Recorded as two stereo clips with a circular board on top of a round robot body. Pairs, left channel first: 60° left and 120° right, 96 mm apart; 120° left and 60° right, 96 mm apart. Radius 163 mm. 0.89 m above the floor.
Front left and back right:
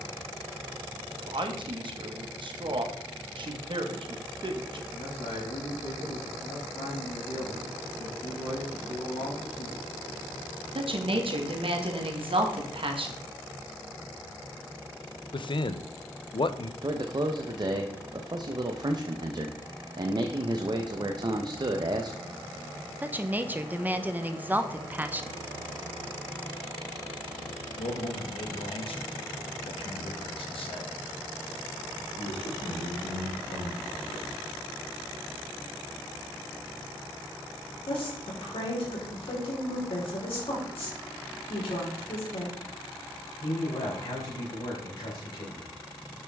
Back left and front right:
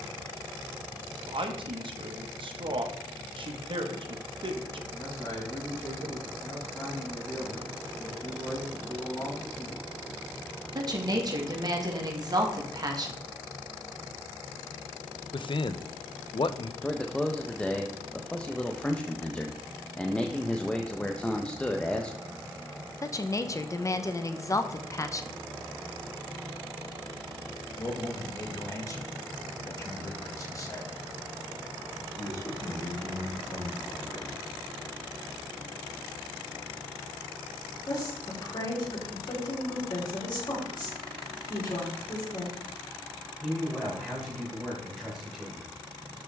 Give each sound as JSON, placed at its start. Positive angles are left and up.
{"t": 1.2, "sound": "a man speaking", "azimuth_deg": -90, "distance_m": 1.6}
{"t": 4.9, "sound": "a man speaking", "azimuth_deg": 65, "distance_m": 5.5}
{"t": 10.8, "sound": "a woman speaking", "azimuth_deg": -105, "distance_m": 1.9}
{"t": 15.3, "sound": "a man speaking", "azimuth_deg": 90, "distance_m": 0.7}
{"t": 16.8, "sound": "a man speaking", "azimuth_deg": -160, "distance_m": 0.8}
{"t": 23.0, "sound": "a woman speaking", "azimuth_deg": 170, "distance_m": 1.0}
{"t": 27.8, "sound": "a man speaking", "azimuth_deg": 70, "distance_m": 2.0}
{"t": 32.1, "sound": "a man speaking", "azimuth_deg": 65, "distance_m": 6.0}
{"t": 37.9, "sound": "a woman speaking", "azimuth_deg": 80, "distance_m": 4.0}
{"t": 43.4, "sound": "a man speaking", "azimuth_deg": 35, "distance_m": 4.0}